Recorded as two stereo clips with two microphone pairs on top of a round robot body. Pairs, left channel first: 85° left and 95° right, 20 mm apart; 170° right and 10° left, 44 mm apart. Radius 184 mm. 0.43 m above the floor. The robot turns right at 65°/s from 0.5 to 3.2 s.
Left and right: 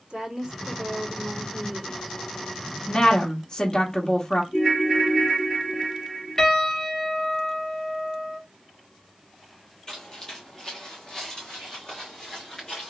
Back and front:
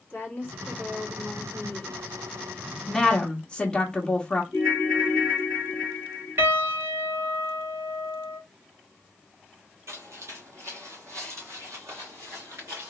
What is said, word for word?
Sadness prevailed among the meeting. Madam, said Doctor Bullfrog.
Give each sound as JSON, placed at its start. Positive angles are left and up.
{"t": 0.1, "sound": "a woman speaking", "azimuth_deg": -130, "distance_m": 3.0}
{"t": 2.9, "sound": "a woman speaking", "azimuth_deg": 105, "distance_m": 1.2}
{"t": 4.5, "sound": "a ringtone", "azimuth_deg": 25, "distance_m": 2.0}
{"t": 6.4, "sound": "a piano", "azimuth_deg": 25, "distance_m": 2.5}
{"t": 9.9, "sound": "footsteps", "azimuth_deg": 30, "distance_m": 0.7}